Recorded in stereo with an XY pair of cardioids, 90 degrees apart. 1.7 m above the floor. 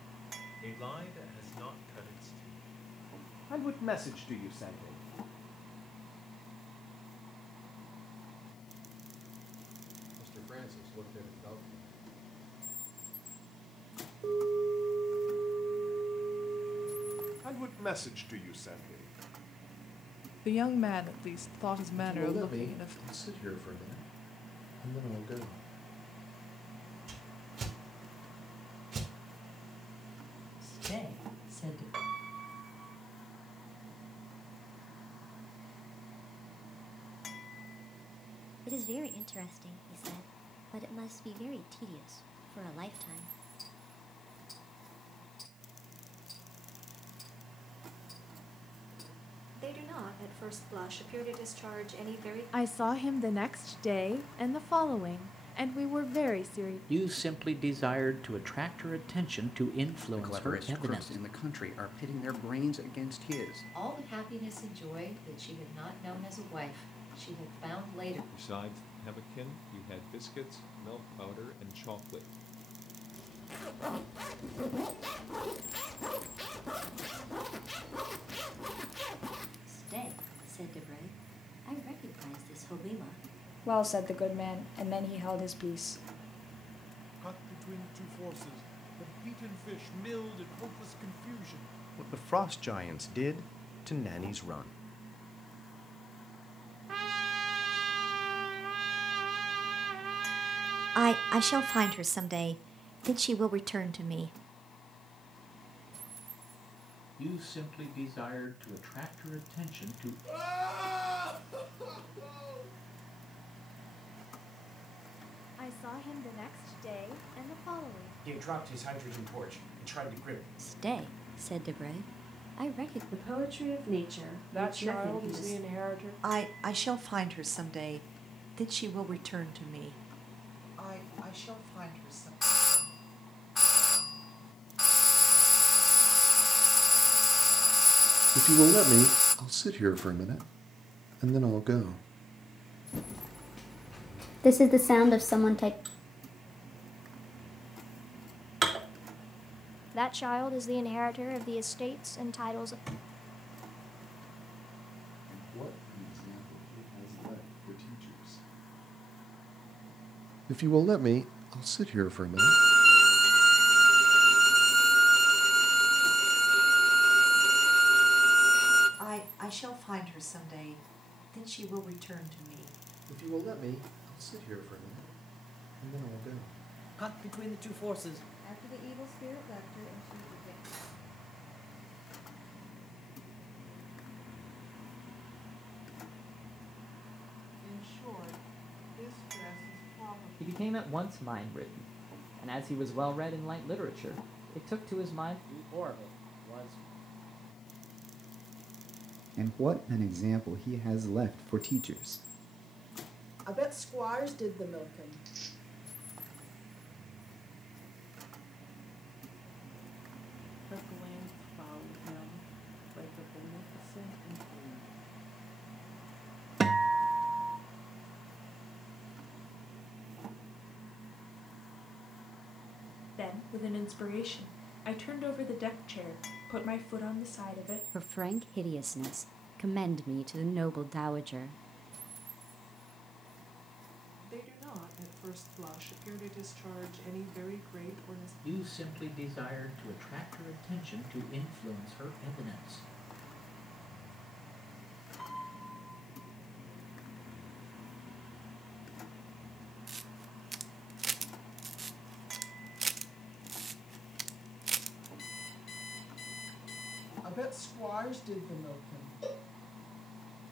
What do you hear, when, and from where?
0.6 s a man speaking: 15° left, 3 m
3.5 s a man speaking: 60° left, 0.9 m
10.2 s a man speaking: 15° left, 6 m
14.2 s a bell: 55° right, 3.5 m
17.4 s a man speaking: 10° left, 1.5 m
20.4 s a woman speaking: 70° left, 0.5 m
22.0 s a man speaking: 35° left, 3 m
27.1 s a whoosh: 50° right, 2.5 m
30.6 s a woman speaking: 25° left, 4.5 m
31.9 s a piano: 55° right, 2.5 m
38.7 s a woman speaking: 5° right, 1.1 m
43.6 s ticking: 25° left, 4.5 m
49.5 s a woman speaking: 55° right, 2.5 m
52.5 s a woman speaking: 20° left, 0.7 m
56.9 s a man speaking: 20° right, 1.1 m
60.2 s a man speaking: 50° left, 1.0 m
63.7 s a woman speaking: 10° left, 3.5 m
68.3 s a man speaking: 55° left, 0.7 m
73.1 s a zipper: 15° left, 0.9 m
79.7 s a woman speaking: 5° right, 2.5 m
83.7 s a woman speaking: 40° left, 1.3 m
87.2 s a man speaking: straight ahead, 1.3 m
92.0 s a man speaking: 30° left, 0.8 m
96.9 s a trumpet: 60° right, 1.0 m
101.0 s a woman speaking: 45° right, 0.7 m
107.2 s a man speaking: 45° left, 4.5 m
110.2 s crying: 10° left, 3.5 m
115.6 s a woman speaking: 45° left, 1.3 m
118.2 s a man speaking: 60° right, 3.5 m
120.6 s a woman speaking: 30° right, 0.7 m
123.1 s a woman speaking: 25° right, 2 m
124.5 s a woman speaking: 30° right, 1.1 m
126.2 s a woman speaking: 50° right, 1.1 m
130.8 s a woman speaking: 15° left, 6 m
132.4 s a doorbell: 25° left, 0.6 m
138.3 s a man speaking: 45° right, 1.1 m
142.9 s typing on a keyboard: 20° left, 0.9 m
145.8 s dishes clattering: 30° right, 3.5 m
149.9 s a woman speaking: 15° left, 0.6 m
152.9 s a thud: 5° right, 4 m
155.3 s a man speaking: 60° left, 4.5 m
160.5 s a man speaking: 55° right, 0.5 m
162.4 s a violin: 15° right, 1.2 m
169.0 s a woman speaking: 10° left, 4.5 m
173.1 s a man speaking: 60° right, 2.5 m
177.0 s a man speaking: 15° left, 1.7 m
178.4 s a woman speaking: 50° left, 1.2 m
180.6 s cutlery clinking: 25° right, 3.5 m
187.6 s a woman speaking: 15° left, 5.5 m
190.4 s a man speaking: 5° right, 0.9 m
195.5 s a man speaking: 50° right, 0.8 m
199.4 s a man speaking: 40° right, 0.7 m
203.5 s a woman speaking: 15° right, 2.5 m
205.1 s tearing paper: 45° right, 2.0 m
210.7 s a woman speaking: 30° left, 1.8 m
216.6 s a guitar: 40° right, 0.8 m
223.2 s a woman speaking: 65° left, 2 m
227.9 s a woman speaking: 35° right, 0.7 m
234.2 s a woman speaking: 30° right, 2.0 m
238.4 s a man speaking: 20° left, 5.5 m
245.2 s a piano: 15° left, 5.5 m
249.9 s a camera shutter: 40° right, 0.5 m
255.2 s an alarm clock: 65° left, 4.5 m
257.2 s a woman speaking: 30° left, 4.5 m
259.2 s a cowbell: 25° left, 4 m